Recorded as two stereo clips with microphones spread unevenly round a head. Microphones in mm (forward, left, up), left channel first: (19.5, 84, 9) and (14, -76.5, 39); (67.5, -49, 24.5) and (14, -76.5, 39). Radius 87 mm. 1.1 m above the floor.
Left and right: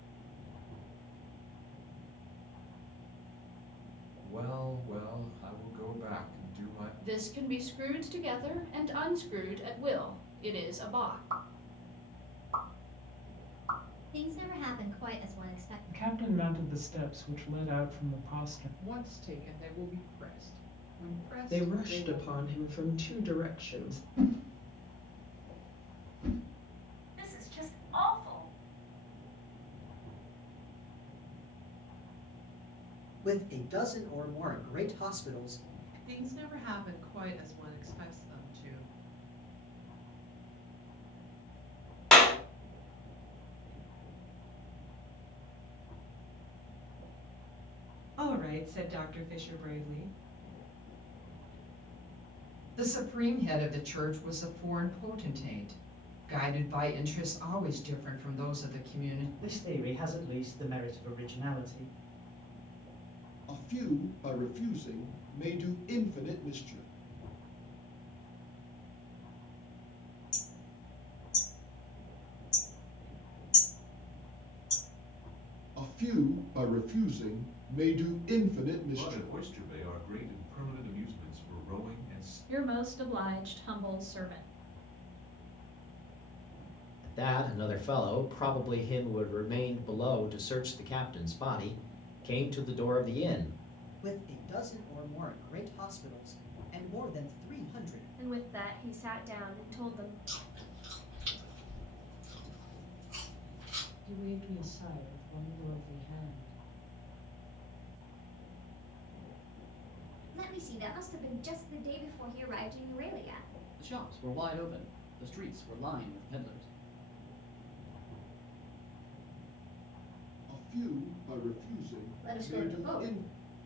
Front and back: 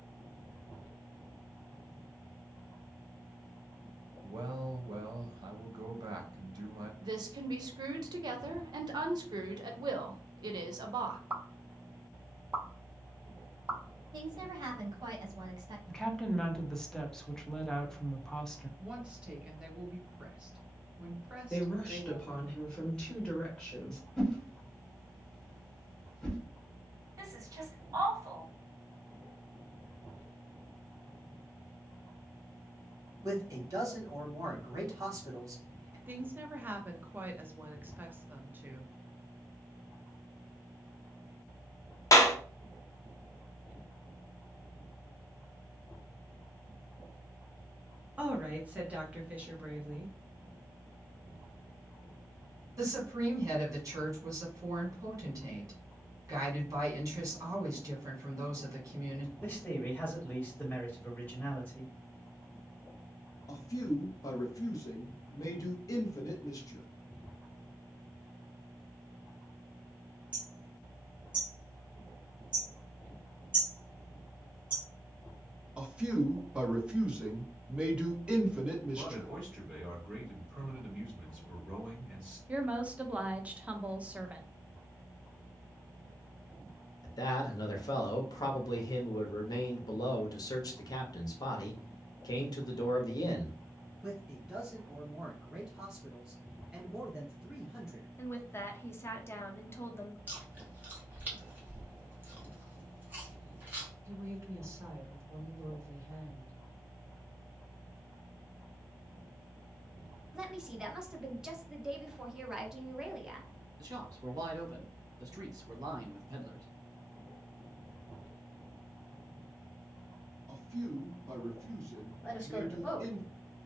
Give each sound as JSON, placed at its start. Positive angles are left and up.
{"t": 4.2, "sound": "a man speaking", "azimuth_deg": -150, "distance_m": 0.7}
{"t": 7.0, "sound": "a woman speaking", "azimuth_deg": -150, "distance_m": 0.6}
{"t": 11.3, "sound": "a pop", "azimuth_deg": -90, "distance_m": 0.6}
{"t": 14.1, "sound": "a woman speaking", "azimuth_deg": -150, "distance_m": 0.8}
{"t": 15.9, "sound": "a woman speaking", "azimuth_deg": -45, "distance_m": 0.8}
{"t": 18.8, "sound": "a woman speaking", "azimuth_deg": -75, "distance_m": 1.3}
{"t": 21.5, "sound": "a woman speaking", "azimuth_deg": 75, "distance_m": 0.8}
{"t": 24.2, "sound": "a whoosh", "azimuth_deg": -60, "distance_m": 1.4}
{"t": 27.2, "sound": "a woman speaking", "azimuth_deg": -125, "distance_m": 1.2}
{"t": 33.2, "sound": "a man speaking", "azimuth_deg": -120, "distance_m": 1.4}
{"t": 36.1, "sound": "a woman speaking", "azimuth_deg": -90, "distance_m": 0.7}
{"t": 42.1, "sound": "a clap", "azimuth_deg": 5, "distance_m": 0.8}
{"t": 48.2, "sound": "a woman speaking", "azimuth_deg": -80, "distance_m": 0.8}
{"t": 52.8, "sound": "a woman speaking", "azimuth_deg": -125, "distance_m": 1.5}
{"t": 59.4, "sound": "a man speaking", "azimuth_deg": -25, "distance_m": 1.2}
{"t": 63.5, "sound": "a man speaking", "azimuth_deg": 45, "distance_m": 0.7}
{"t": 70.3, "sound": "hammering", "azimuth_deg": 160, "distance_m": 0.5}
{"t": 75.8, "sound": "a man speaking", "azimuth_deg": -70, "distance_m": 1.0}
{"t": 78.9, "sound": "a man speaking", "azimuth_deg": -60, "distance_m": 1.2}
{"t": 82.5, "sound": "a woman speaking", "azimuth_deg": -80, "distance_m": 0.7}
{"t": 87.0, "sound": "a man speaking", "azimuth_deg": 20, "distance_m": 0.7}
{"t": 94.0, "sound": "a man speaking", "azimuth_deg": 120, "distance_m": 0.7}
{"t": 98.2, "sound": "a woman speaking", "azimuth_deg": -10, "distance_m": 0.7}
{"t": 100.3, "sound": "chewing", "azimuth_deg": -90, "distance_m": 1.2}
{"t": 104.0, "sound": "a woman speaking", "azimuth_deg": -110, "distance_m": 1.4}
{"t": 110.3, "sound": "a woman speaking", "azimuth_deg": -70, "distance_m": 1.0}
{"t": 113.8, "sound": "a man speaking", "azimuth_deg": -135, "distance_m": 1.1}
{"t": 120.5, "sound": "a man speaking", "azimuth_deg": -115, "distance_m": 1.6}
{"t": 122.2, "sound": "a woman speaking", "azimuth_deg": -60, "distance_m": 1.0}